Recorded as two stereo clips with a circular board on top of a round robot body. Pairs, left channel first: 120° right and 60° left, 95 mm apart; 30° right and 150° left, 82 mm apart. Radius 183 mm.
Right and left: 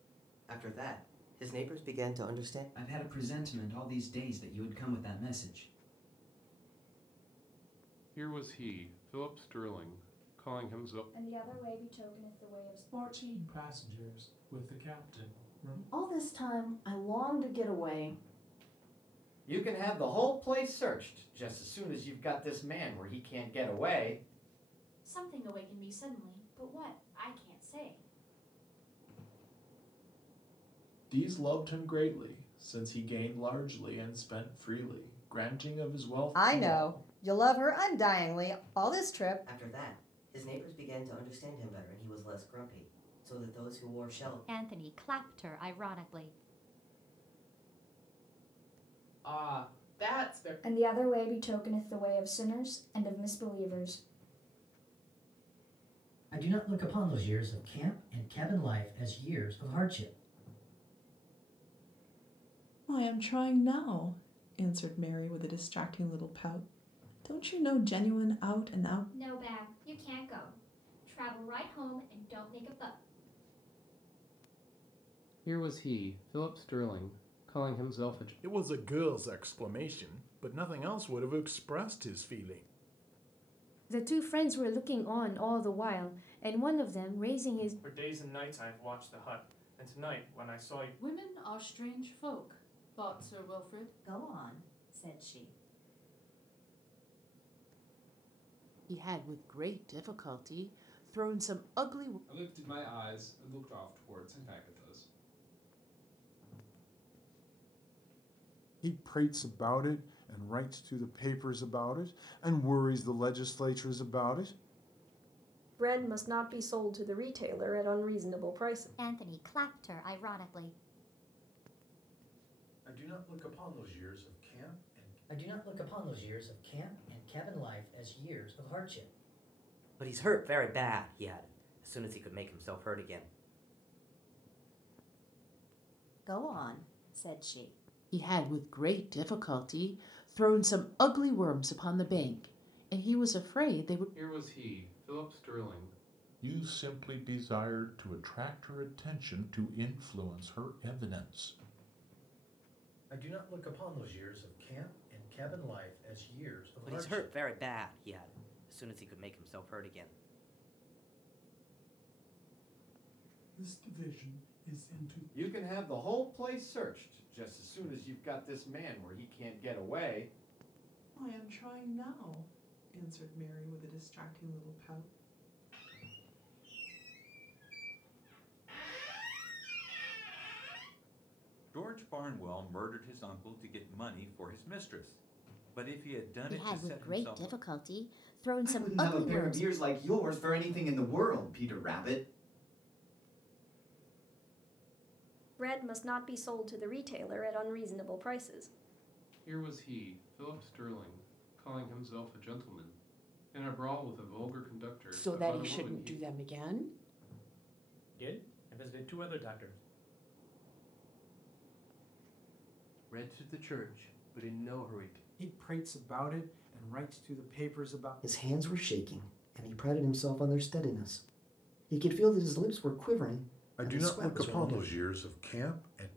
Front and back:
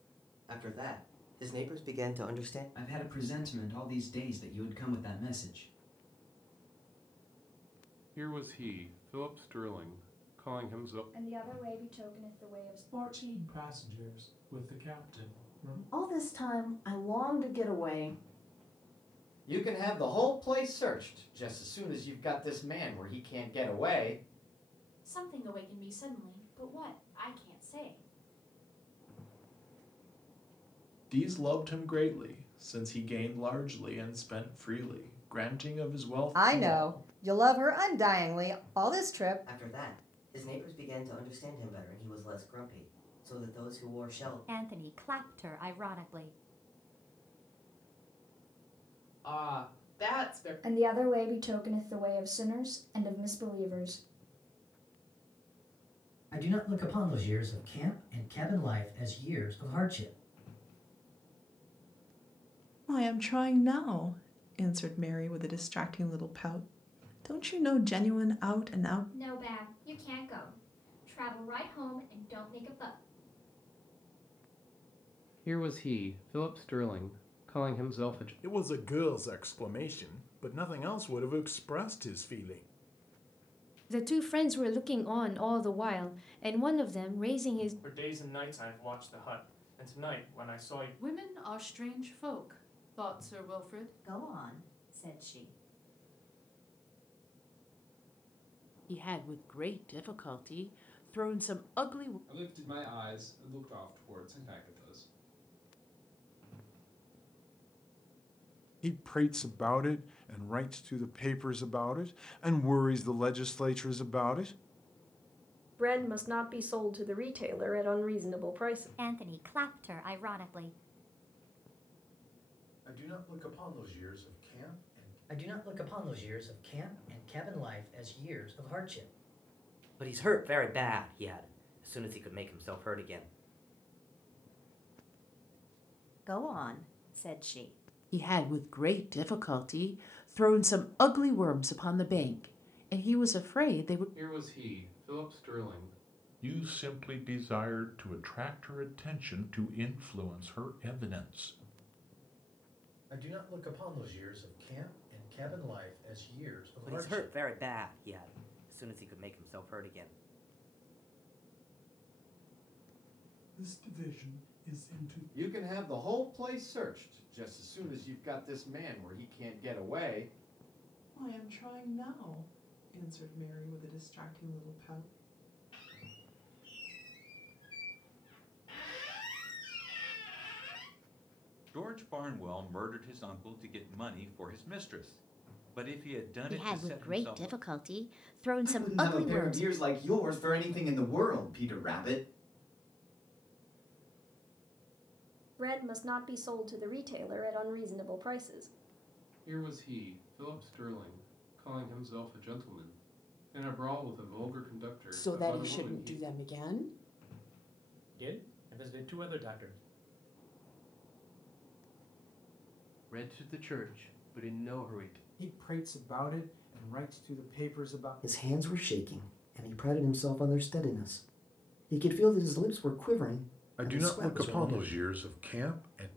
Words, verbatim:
After that, his neighbors began to understand. I've had a presentiment all these days that you would come with that message. Here was he, Philip Sterling, calling himself. And the other way betokeneth the way of fourteen passengers with the captain. Hmm? All this time, I longed to get away. You can have the whole place searched, just as soon as you've got this man where he can't get away. Something awakened me suddenly, but what? I can't say. These loved him greatly, since he gained largely and spent freely, granting of his wealth. I know. You'll love her undyingly all this trip. After that, his neighbors began to understand him better, and he was less grumpy, so that those who wore shelter. Anthony clapped her ironically. Ah, uh, that's very... And the other way betokeneth the way of sinners and of misbelievers. I do not look upon those years of camp and cabin life as years of hardship. I am trying now, answered Mary with a distracting little pout. Don't you know genuine out and out? No, Bab, you can't go. Travel right home and don't make a fuss. Here was he, Philip Sterling, calling himself a... It was a girl's exclamation, but nothing else would have expressed his feeling. The two friends were looking on all the while, and one of them, raising his... For days and nights I have watched the hut, and tonight, when I saw you... Women are strange folk, thought Sir Wilfrid. Go on, said she. He had, with great difficulty, thrown some ugly... I lifted my eyes and looked off towards Saint Agatha's. He prates about it, and writes to the papers about it, and worries the legislatures about it. Bread must not be sold to the retailer at unreasonable prices. Anthony clapped her ironically. I do not look upon those years of camp and... I do not look upon those years of camp and cabin life as years of hardship. But he's hurt very bad, he added, as soon as he could make himself heard again. Go on, said she. He had, with great difficulty, thrown some ugly worms upon the bank, and he was afraid they would... Here was he, Philip Sterling. You simply desired to attract her attention to influence her evidence. I do not look upon those years of camp and cabin life as years of hardship. But he's hurt very bad, he added, as soon as he could make himself heard again. This division is into... You can have the whole place searched, just as soon as you've got this man where he can't get away. I am trying now, answered Mary with a distracting little pout. George Barnwell murdered his uncle to get money for his mistress. But if he had done he it had to with set great himself difficulty thrown some ugly worms. I wouldn't have a pair of ears like yours for anything in the world, Peter Rabbit. Bread must not be sold to the retailer at unreasonable prices. Here was he, Philip Sterling, calling himself a gentleman, in a brawl with a vulgar conductor. So that he shouldn't do them again? Did? I visited two other doctors. Read to the church, but in no hurry. He prates about it and writes to the papers about... His hands were shaking, and he prided himself on their steadiness. He could feel that his lips were quivering. I do not look upon those years of camp and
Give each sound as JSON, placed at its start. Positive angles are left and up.
{"t": 0.5, "sound": "a man speaking", "azimuth_deg": 145, "distance_m": 2.0}
{"t": 2.8, "sound": "a man speaking", "azimuth_deg": -70, "distance_m": 3.0}
{"t": 8.2, "sound": "a man speaking", "azimuth_deg": 180, "distance_m": 0.8}
{"t": 11.1, "sound": "a woman speaking", "azimuth_deg": -130, "distance_m": 1.3}
{"t": 12.9, "sound": "a woman speaking", "azimuth_deg": 115, "distance_m": 2.0}
{"t": 15.9, "sound": "a woman speaking", "azimuth_deg": -90, "distance_m": 1.7}
{"t": 19.5, "sound": "a man speaking", "azimuth_deg": -50, "distance_m": 1.4}
{"t": 25.1, "sound": "a woman speaking", "azimuth_deg": -70, "distance_m": 3.0}
{"t": 31.1, "sound": "a man speaking", "azimuth_deg": -115, "distance_m": 1.5}
{"t": 36.4, "sound": "a woman speaking", "azimuth_deg": -170, "distance_m": 0.7}
{"t": 39.5, "sound": "a man speaking", "azimuth_deg": -70, "distance_m": 2.5}
{"t": 44.5, "sound": "a woman speaking", "azimuth_deg": 130, "distance_m": 0.6}
{"t": 49.2, "sound": "a woman speaking", "azimuth_deg": -70, "distance_m": 2.5}
{"t": 50.6, "sound": "a woman speaking", "azimuth_deg": -170, "distance_m": 1.1}
{"t": 56.3, "sound": "a man speaking", "azimuth_deg": -80, "distance_m": 3.0}
{"t": 62.9, "sound": "a woman speaking", "azimuth_deg": -115, "distance_m": 0.8}
{"t": 69.1, "sound": "a woman speaking", "azimuth_deg": -85, "distance_m": 2.5}
{"t": 75.5, "sound": "a man speaking", "azimuth_deg": -100, "distance_m": 0.5}
{"t": 78.4, "sound": "a man speaking", "azimuth_deg": 5, "distance_m": 0.7}
{"t": 83.9, "sound": "a woman speaking", "azimuth_deg": -110, "distance_m": 0.7}
{"t": 87.8, "sound": "a man speaking", "azimuth_deg": -70, "distance_m": 2.5}
{"t": 91.0, "sound": "a woman speaking", "azimuth_deg": -125, "distance_m": 1.3}
{"t": 94.0, "sound": "a woman speaking", "azimuth_deg": -90, "distance_m": 2.5}
{"t": 98.9, "sound": "a woman speaking", "azimuth_deg": 30, "distance_m": 0.5}
{"t": 102.3, "sound": "a man speaking", "azimuth_deg": 120, "distance_m": 1.9}
{"t": 108.8, "sound": "a man speaking", "azimuth_deg": -110, "distance_m": 0.5}
{"t": 115.8, "sound": "a woman speaking", "azimuth_deg": 85, "distance_m": 0.8}
{"t": 119.0, "sound": "a woman speaking", "azimuth_deg": -155, "distance_m": 0.6}
{"t": 122.8, "sound": "a man speaking", "azimuth_deg": -55, "distance_m": 2.5}
{"t": 125.3, "sound": "a man speaking", "azimuth_deg": -130, "distance_m": 1.5}
{"t": 130.0, "sound": "a man speaking", "azimuth_deg": 100, "distance_m": 0.8}
{"t": 136.3, "sound": "a woman speaking", "azimuth_deg": -100, "distance_m": 0.8}
{"t": 138.1, "sound": "a woman speaking", "azimuth_deg": -80, "distance_m": 0.6}
{"t": 144.2, "sound": "a man speaking", "azimuth_deg": 135, "distance_m": 1.8}
{"t": 146.4, "sound": "a man speaking", "azimuth_deg": 85, "distance_m": 0.8}
{"t": 153.1, "sound": "a man speaking", "azimuth_deg": 175, "distance_m": 1.6}
{"t": 156.9, "sound": "a man speaking", "azimuth_deg": 145, "distance_m": 0.6}
{"t": 163.6, "sound": "a man speaking", "azimuth_deg": -85, "distance_m": 2.5}
{"t": 165.3, "sound": "a man speaking", "azimuth_deg": 175, "distance_m": 1.5}
{"t": 171.2, "sound": "a woman speaking", "azimuth_deg": -50, "distance_m": 2.5}
{"t": 175.7, "sound": "a squeak", "azimuth_deg": -55, "distance_m": 1.8}
{"t": 181.7, "sound": "a man speaking", "azimuth_deg": -145, "distance_m": 0.9}
{"t": 186.5, "sound": "a woman speaking", "azimuth_deg": -135, "distance_m": 0.5}
{"t": 188.7, "sound": "a man speaking", "azimuth_deg": -60, "distance_m": 2.5}
{"t": 195.6, "sound": "a woman speaking", "azimuth_deg": 145, "distance_m": 0.7}
{"t": 199.5, "sound": "a man speaking", "azimuth_deg": 160, "distance_m": 1.4}
{"t": 205.1, "sound": "a woman speaking", "azimuth_deg": -15, "distance_m": 0.7}
{"t": 208.2, "sound": "a man speaking", "azimuth_deg": 180, "distance_m": 0.9}
{"t": 213.1, "sound": "a man speaking", "azimuth_deg": -90, "distance_m": 0.8}
{"t": 215.4, "sound": "a man speaking", "azimuth_deg": -35, "distance_m": 1.3}
{"t": 218.2, "sound": "a man speaking", "azimuth_deg": -60, "distance_m": 1.1}
{"t": 223.8, "sound": "a man speaking", "azimuth_deg": -155, "distance_m": 0.8}